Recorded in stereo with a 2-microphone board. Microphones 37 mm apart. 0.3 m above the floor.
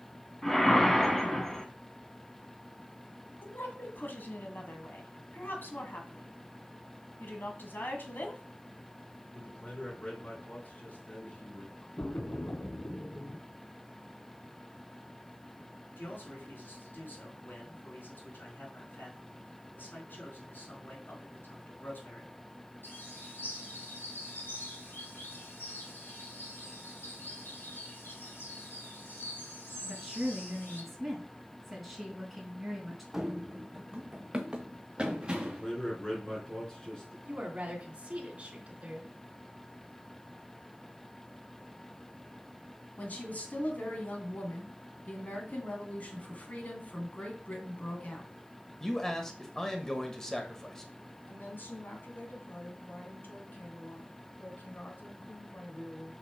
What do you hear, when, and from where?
0.4 s a whoosh: 15° left (ahead or behind), 1.3 m
3.4 s a woman speaking: 65° left (ahead or behind), 1.9 m
9.3 s a man speaking: 50° left (ahead or behind), 3 m
12.0 s a splash: 80° left, 1.1 m
16.0 s a man speaking: 65° left (ahead or behind), 4 m
22.8 s a bird: 85° left, 4.5 m
29.8 s a woman speaking: centre (ahead or behind), 3.5 m
33.1 s running footsteps: 10° right (ahead or behind), 0.7 m; by 35.7 s 25° right (ahead or behind), 2.5 m
35.3 s a man speaking: 20° left (ahead or behind), 3.5 m
37.2 s a woman speaking: 35° right (ahead or behind), 2.5 m
43.0 s a woman speaking: 45° left (ahead or behind), 2.5 m
48.8 s a man speaking: 15° left (ahead or behind), 1.2 m
51.3 s a woman speaking: 65° left (ahead or behind), 2 m